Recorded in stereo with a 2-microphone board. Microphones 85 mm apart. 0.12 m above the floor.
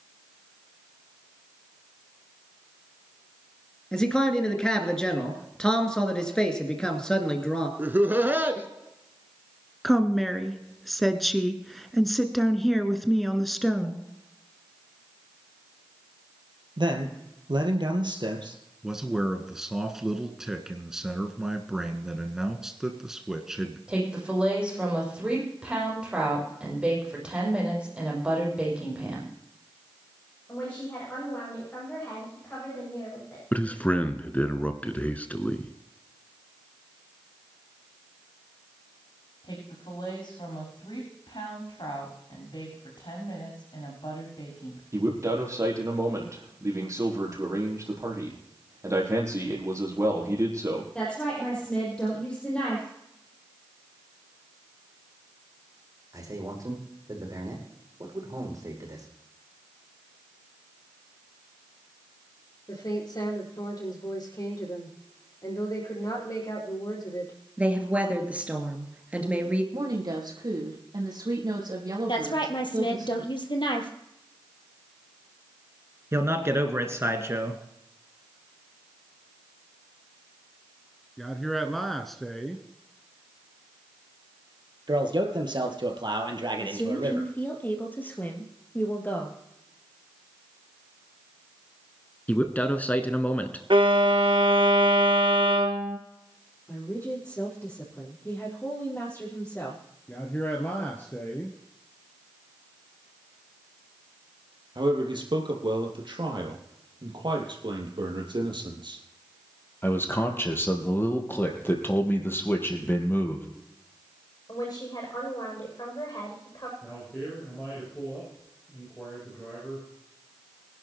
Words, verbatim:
As he climbed into the cab of the General, Tom saw that his face had become suddenly drawn. "Come, Mary," said she, "and sit down here with me on the stone." Then, letting down the steps, was aware of the soft little tick in the center of my brain that announced that the switch had... Take the fillets from a three-pound trout and bake for ten minutes in a buttered baking pan. When she had unwound it from her head, covered the mirror with it. But his friend had interrupted hastily. Take the fillets from a three-pound trout and bake for ten minutes in a buttered baking pan. He whipped out of sight in a moment, leaving Silver to arrange the party. And I fancy it was as well he did so. That's right, my Smid. Don't use the knife. I say, Watson, said the baronet. What would Holmes say to this? The faint sound of Thornton's voice came to them, and though they could not make out the words of it, they have weathered the storm, and may read... Morning doves cooed, and the sweet notes of yellow birds... That's right, my Smid. Don't use the knife. You'll not get over it, Sideshow. Got here at last, eh? Girls yoke themselves to a plow and drag it into a river. As soon as you feel able to swim, we will go. He whipped out of sight in a moment. By rigid self-discipline, he had wholly mastered himself. Got here at last, eh? However, he spoke up well at the trial, and quite explained Bernard's innocence. I was conscious of the little click that told me the switch had been moved. When she had unwound it from her head, come... Now here, am I to pull up? Inquired the driver.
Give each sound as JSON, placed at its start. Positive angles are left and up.
{"t": 3.9, "sound": "a man speaking", "side_deg": 10, "distance_m": 2.0}
{"t": 7.8, "sound": "laughter", "side_deg": -25, "distance_m": 1.1}
{"t": 9.8, "sound": "a woman speaking", "side_deg": 0, "distance_m": 1.3}
{"t": 16.8, "sound": "a man speaking", "side_deg": -65, "distance_m": 2.5}
{"t": 18.8, "sound": "a man speaking", "side_deg": -5, "distance_m": 1.6}
{"t": 23.9, "sound": "a woman speaking", "side_deg": -10, "distance_m": 6.0}
{"t": 30.5, "sound": "a woman speaking", "side_deg": 20, "distance_m": 9.0}
{"t": 33.5, "sound": "a man speaking", "side_deg": 15, "distance_m": 1.1}
{"t": 39.4, "sound": "a woman speaking", "side_deg": 70, "distance_m": 7.0}
{"t": 44.9, "sound": "a man speaking", "side_deg": -40, "distance_m": 4.5}
{"t": 51.0, "sound": "a woman speaking", "side_deg": 15, "distance_m": 5.0}
{"t": 56.1, "sound": "a man speaking", "side_deg": -45, "distance_m": 5.5}
{"t": 62.7, "sound": "a woman speaking", "side_deg": 50, "distance_m": 6.0}
{"t": 67.6, "sound": "a woman speaking", "side_deg": -15, "distance_m": 2.5}
{"t": 69.7, "sound": "a woman speaking", "side_deg": -55, "distance_m": 4.5}
{"t": 72.1, "sound": "a woman speaking", "side_deg": 65, "distance_m": 2.5}
{"t": 76.1, "sound": "a man speaking", "side_deg": -30, "distance_m": 1.8}
{"t": 81.2, "sound": "a man speaking", "side_deg": 5, "distance_m": 1.2}
{"t": 84.9, "sound": "a man speaking", "side_deg": -65, "distance_m": 2.5}
{"t": 86.6, "sound": "a woman speaking", "side_deg": 20, "distance_m": 3.0}
{"t": 92.3, "sound": "a man speaking", "side_deg": 20, "distance_m": 1.1}
{"t": 93.7, "sound": "a violin", "side_deg": -75, "distance_m": 1.6}
{"t": 96.7, "sound": "a woman speaking", "side_deg": 25, "distance_m": 4.5}
{"t": 100.1, "sound": "a man speaking", "side_deg": 20, "distance_m": 1.9}
{"t": 104.8, "sound": "a man speaking", "side_deg": -65, "distance_m": 3.5}
{"t": 109.8, "sound": "a man speaking", "side_deg": 25, "distance_m": 3.0}
{"t": 114.5, "sound": "a woman speaking", "side_deg": 50, "distance_m": 8.5}
{"t": 116.8, "sound": "a man speaking", "side_deg": 15, "distance_m": 8.0}